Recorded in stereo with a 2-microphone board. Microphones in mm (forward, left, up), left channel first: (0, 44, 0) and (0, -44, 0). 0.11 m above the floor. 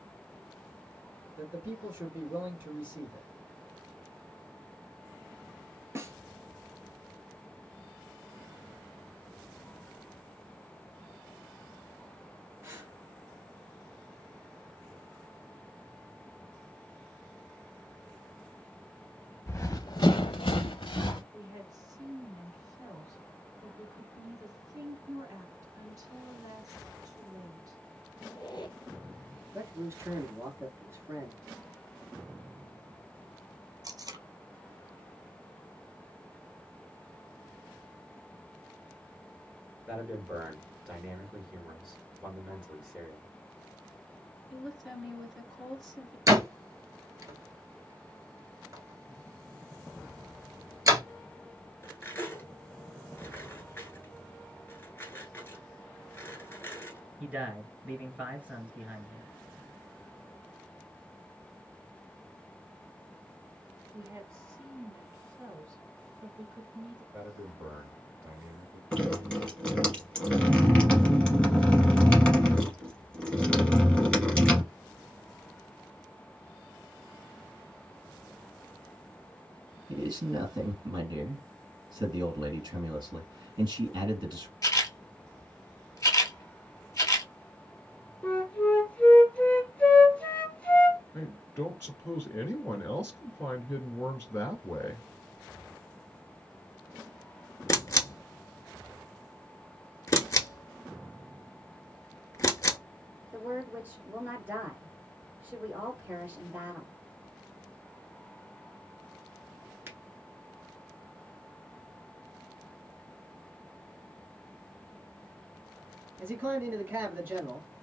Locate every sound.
1.4 s a man speaking: 25° right (ahead or behind), 2 m
6.0 s a snare drum: 35° right (ahead or behind), 0.6 m
12.6 s breathing: 30° right (ahead or behind), 1.6 m
19.5 s running footsteps: 30° left (ahead or behind), 0.7 m; by 21.2 s 60° left (ahead or behind), 0.8 m
21.3 s a woman speaking: 45° right (ahead or behind), 2 m
28.2 s a squeak: 60° left (ahead or behind), 0.6 m
29.5 s a man speaking: 30° right (ahead or behind), 1.4 m
33.8 s tape being pulled: 50° right (ahead or behind), 0.7 m
39.9 s a man speaking: 15° right (ahead or behind), 1.6 m
44.5 s a woman speaking: centre (ahead or behind), 1.3 m
46.3 s a door slam: 40° right (ahead or behind), 1.2 m
51.8 s cutlery clinking: 25° left (ahead or behind), 0.8 m
57.2 s a man speaking: 15° right (ahead or behind), 1.5 m
63.9 s a woman speaking: 35° right (ahead or behind), 2.0 m
67.1 s a man speaking: 25° right (ahead or behind), 2 m
68.9 s dripping: 10° left (ahead or behind), 1.7 m
79.9 s a man speaking: 50° right (ahead or behind), 2 m
84.6 s a camera shutter: 40° left (ahead or behind), 0.6 m
88.2 s a flute: 15° left (ahead or behind), 0.8 m
91.1 s a man speaking: 25° left (ahead or behind), 1.3 m
97.7 s a camera shutter: 40° left (ahead or behind), 0.5 m
103.3 s a woman speaking: 20° right (ahead or behind), 1.4 m
109.9 s a finger snap: 25° right (ahead or behind), 0.9 m
116.2 s a man speaking: 25° right (ahead or behind), 1.6 m